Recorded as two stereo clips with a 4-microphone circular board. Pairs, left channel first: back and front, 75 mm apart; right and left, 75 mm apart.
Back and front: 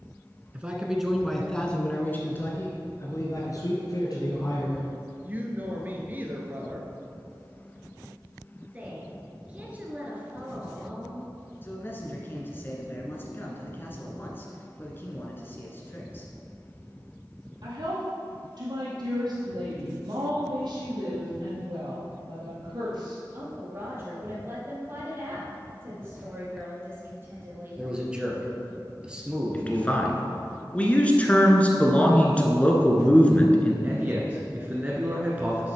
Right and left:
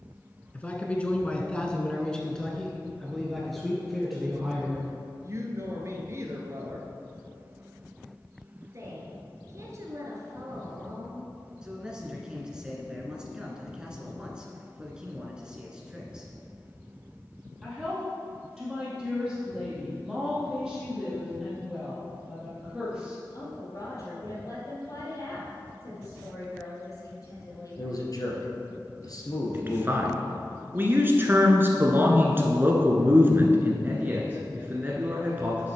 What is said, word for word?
If I could be joined by a thousand when I reach Kentucky, I believe I could sweep the fair to the Ohio River. You nor me neither, brother. Say, can't you let a fellow alone? So a messenger came to say the bear must come to the castle at once, for the king wanted to see its tricks. A health to my dearest lady. Long may she live and well, but a curse. Uncle Roger would have let them fight it out, said the story girl discontentedly. There was a jerk. Smooth and fine. We use terms belonging to local movement in and yet, if the nebular hypothesis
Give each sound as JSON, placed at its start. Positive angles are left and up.
{"t": 0.5, "sound": "a man speaking", "azimuth_deg": -50, "distance_m": 1.2}
{"t": 5.2, "sound": "a woman speaking", "azimuth_deg": 60, "distance_m": 1.7}
{"t": 8.7, "sound": "a woman speaking", "azimuth_deg": 65, "distance_m": 2.0}
{"t": 11.6, "sound": "a man speaking", "azimuth_deg": 160, "distance_m": 1.9}
{"t": 17.6, "sound": "a woman speaking", "azimuth_deg": -5, "distance_m": 3.5}
{"t": 23.3, "sound": "a woman speaking", "azimuth_deg": -55, "distance_m": 3.5}
{"t": 27.8, "sound": "a man speaking", "azimuth_deg": -75, "distance_m": 2.0}
{"t": 29.5, "sound": "a man speaking", "azimuth_deg": 125, "distance_m": 1.4}
{"t": 33.8, "sound": "a man speaking", "azimuth_deg": 50, "distance_m": 1.2}